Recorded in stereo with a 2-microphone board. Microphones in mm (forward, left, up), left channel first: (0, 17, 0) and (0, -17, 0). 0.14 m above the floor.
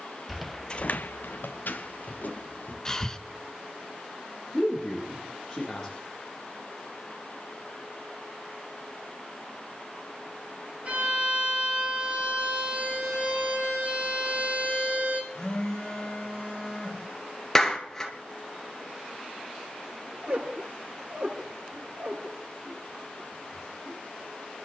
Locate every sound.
0.3 s footsteps: 5° right (ahead or behind), 0.9 m; by 2.8 s 55° left (ahead or behind), 2.5 m
2.9 s breathing: 20° left (ahead or behind), 0.9 m
4.5 s a man speaking: 15° left (ahead or behind), 4.5 m
10.8 s a violin: 45° right (ahead or behind), 4.5 m
15.3 s a phone buzzing: 20° left (ahead or behind), 4.5 m
17.6 s a clap: 15° left (ahead or behind), 2.5 m
20.1 s a squeak: 55° right (ahead or behind), 5.5 m